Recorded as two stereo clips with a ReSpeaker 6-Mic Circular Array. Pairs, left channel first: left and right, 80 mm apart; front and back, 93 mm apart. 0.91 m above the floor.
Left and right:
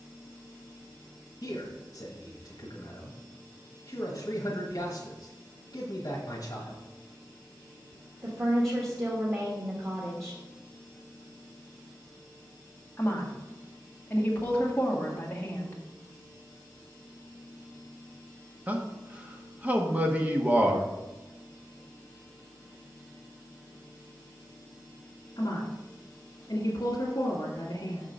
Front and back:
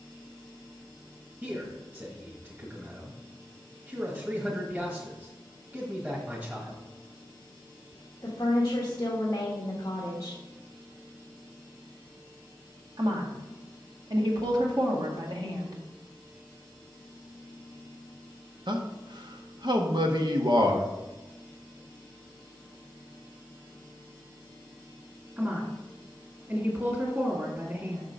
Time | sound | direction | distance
1.4 | a man speaking | 110° left | 1.5 m
8.2 | a woman speaking | 45° right | 1.5 m
13.0 | a woman speaking | 155° left | 1.7 m
18.7 | a man speaking | 155° right | 1.1 m
25.4 | a woman speaking | 110° left | 1.8 m